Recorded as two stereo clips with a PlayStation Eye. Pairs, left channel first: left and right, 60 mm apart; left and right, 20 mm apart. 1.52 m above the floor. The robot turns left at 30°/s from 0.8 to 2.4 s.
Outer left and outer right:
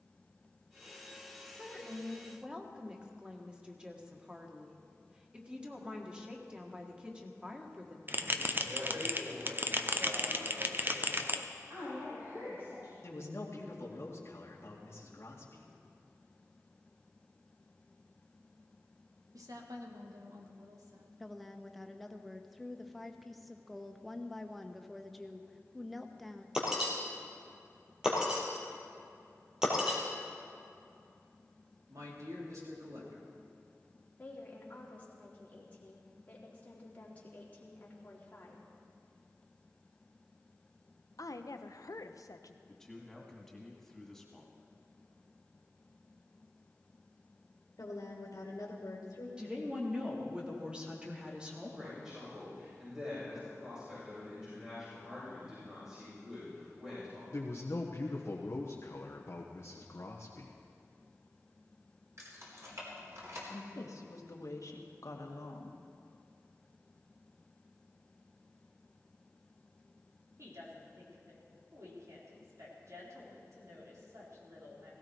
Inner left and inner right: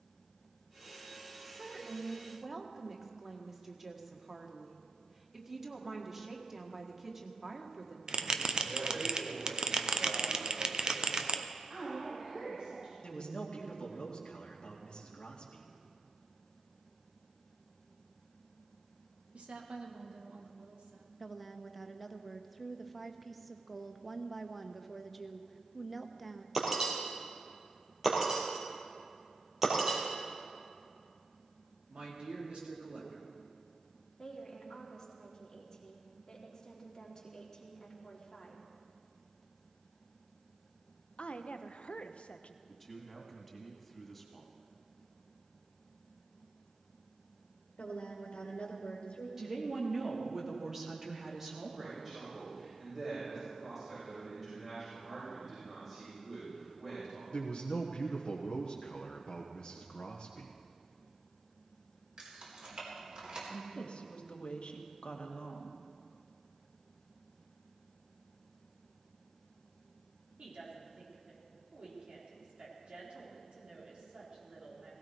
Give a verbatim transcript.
"Certainly, welcome," exclaimed Mister Joseph heartily. "If you don't mind a shakedown by the kitchen fire for them, please." I hadn't heard of such a There was no beautiful rose color about Missus Grosbeak. We sat by the window on the little step. Chauvelin, without another word, threw the five pieces of gold one by one before the Jew, who knelt down. My dear Mister Collector. Later, in August nineteen eighteen, it extended them to eighteen and forty-five. I never heard of such a... The tune now continued through the swamp. Chauvelin, without another word, threw... Did anyone know where the horse hunter had his home? Frank chuckled, and then, as the prospect of an international argument did not seem good, went on. There was no beautiful rose color about Missus Grosbeak. And this was the way she got along. He doesn't think that we can't expect gentlemen to notice such little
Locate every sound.
1.5 s a woman speaking: 10° left (ahead or behind), 1.7 m; by 8.0 s 15° right (ahead or behind), 1.7 m
8.1 s a bell: 35° right (ahead or behind), 0.8 m
11.7 s a woman speaking: 45° right (ahead or behind), 7 m
13.0 s a man speaking: 45° left (ahead or behind), 2 m
19.3 s a woman speaking: 85° right, 2 m
21.2 s a woman speaking: centre (ahead or behind), 1.0 m
26.6 s breaking glass: 10° right (ahead or behind), 3.5 m
31.9 s a man speaking: 65° right (ahead or behind), 4 m
34.2 s a woman speaking: 25° left (ahead or behind), 3.5 m
41.2 s a woman speaking: 75° left (ahead or behind), 0.8 m
42.7 s a man speaking: centre (ahead or behind), 1.9 m
47.8 s a woman speaking: 80° left, 1.9 m
49.4 s a woman speaking: 15° right (ahead or behind), 2.5 m
51.8 s a woman speaking: 25° right (ahead or behind), 7 m
57.3 s a man speaking: 45° left (ahead or behind), 1.3 m
62.2 s keys jangling: 55° right (ahead or behind), 4 m
63.5 s a woman speaking: 65° left (ahead or behind), 1.8 m
70.4 s a woman speaking: 60° right (ahead or behind), 4 m